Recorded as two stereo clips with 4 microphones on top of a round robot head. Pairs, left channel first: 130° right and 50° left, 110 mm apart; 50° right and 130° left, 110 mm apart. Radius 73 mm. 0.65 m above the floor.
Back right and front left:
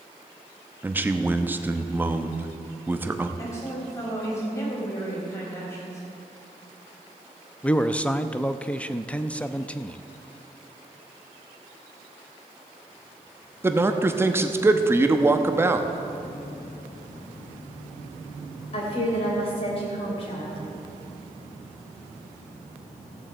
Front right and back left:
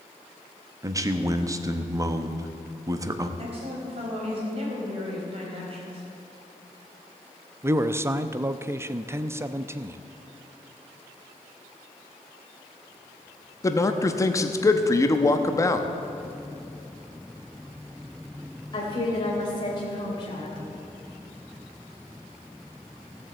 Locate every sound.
0.8 s a man speaking: 105° left, 1.0 m
3.4 s a woman speaking: 165° left, 4.5 m
7.6 s a man speaking: 165° left, 0.5 m
13.6 s a man speaking: 5° right, 0.8 m
18.7 s a woman speaking: 100° right, 3 m